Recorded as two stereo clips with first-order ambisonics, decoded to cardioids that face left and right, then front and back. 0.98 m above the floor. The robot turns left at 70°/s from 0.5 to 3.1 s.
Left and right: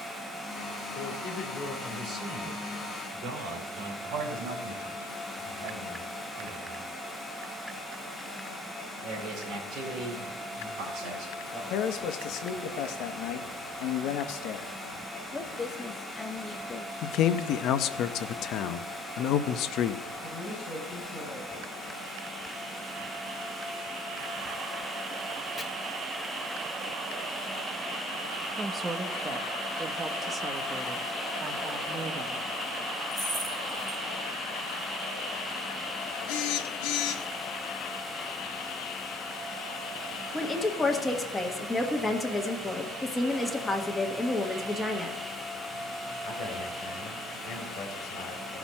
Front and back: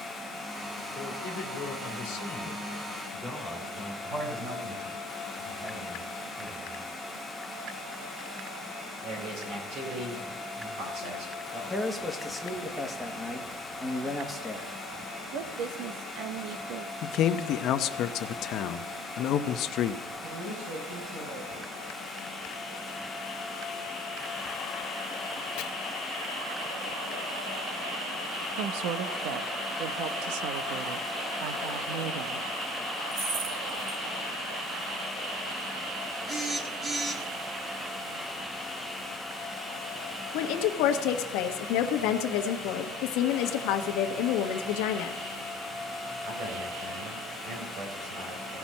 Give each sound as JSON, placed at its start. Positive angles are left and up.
{"t": 0.9, "sound": "a man speaking", "azimuth_deg": 55, "distance_m": 3.0}
{"t": 4.0, "sound": "a man speaking", "azimuth_deg": -115, "distance_m": 4.0}
{"t": 9.0, "sound": "a man speaking", "azimuth_deg": -140, "distance_m": 3.5}
{"t": 11.7, "sound": "a man speaking", "azimuth_deg": 90, "distance_m": 1.3}
{"t": 15.3, "sound": "a woman speaking", "azimuth_deg": 165, "distance_m": 1.1}
{"t": 17.0, "sound": "a man speaking", "azimuth_deg": 45, "distance_m": 0.7}
{"t": 20.2, "sound": "a woman speaking", "azimuth_deg": 140, "distance_m": 6.0}
{"t": 25.6, "sound": "chopping", "azimuth_deg": 5, "distance_m": 1.1}
{"t": 28.6, "sound": "a woman speaking", "azimuth_deg": -165, "distance_m": 0.8}
{"t": 33.1, "sound": "keys jangling", "azimuth_deg": -155, "distance_m": 2.5}
{"t": 36.3, "sound": "a phone buzzing", "azimuth_deg": 110, "distance_m": 1.2}
{"t": 40.3, "sound": "a woman speaking", "azimuth_deg": 5, "distance_m": 1.3}
{"t": 46.2, "sound": "a man speaking", "azimuth_deg": 130, "distance_m": 4.5}